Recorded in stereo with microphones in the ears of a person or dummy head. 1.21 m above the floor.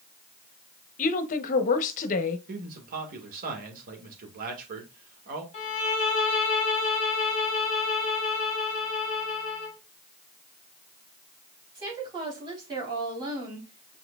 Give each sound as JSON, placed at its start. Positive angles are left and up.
{"t": 1.0, "sound": "a woman speaking", "side_deg": 35, "distance_m": 0.8}
{"t": 2.5, "sound": "a man speaking", "side_deg": -50, "distance_m": 1.7}
{"t": 5.5, "sound": "a violin", "side_deg": 35, "distance_m": 1.0}
{"t": 11.8, "sound": "a woman speaking", "side_deg": -25, "distance_m": 3.5}